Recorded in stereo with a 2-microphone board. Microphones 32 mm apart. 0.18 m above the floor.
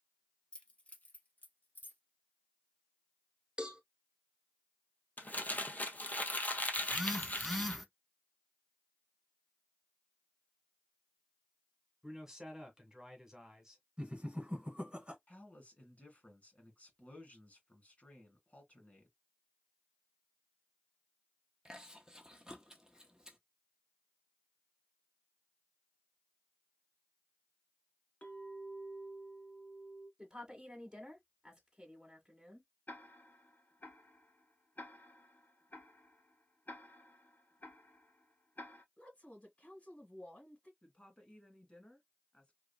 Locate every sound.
0.5 s keys jangling: 30° left (ahead or behind), 0.8 m; by 2.0 s 70° left (ahead or behind), 1.8 m
3.6 s a cowbell: 35° right (ahead or behind), 0.9 m
5.2 s crumpling: 55° left (ahead or behind), 0.8 m
6.8 s a phone buzzing: centre (ahead or behind), 0.6 m
12.0 s a man speaking: 15° right (ahead or behind), 1.5 m
14.0 s laughter: 30° right (ahead or behind), 1.6 m
15.3 s a man speaking: 45° left (ahead or behind), 1.9 m
21.6 s chewing: 15° right (ahead or behind), 0.8 m
28.2 s a clink: 50° left (ahead or behind), 1.5 m
30.2 s a woman speaking: 20° right (ahead or behind), 1.4 m
32.9 s ticking: 75° left (ahead or behind), 1.3 m
39.0 s a woman speaking: 40° left (ahead or behind), 1.8 m
40.8 s a woman speaking: 30° left (ahead or behind), 2.0 m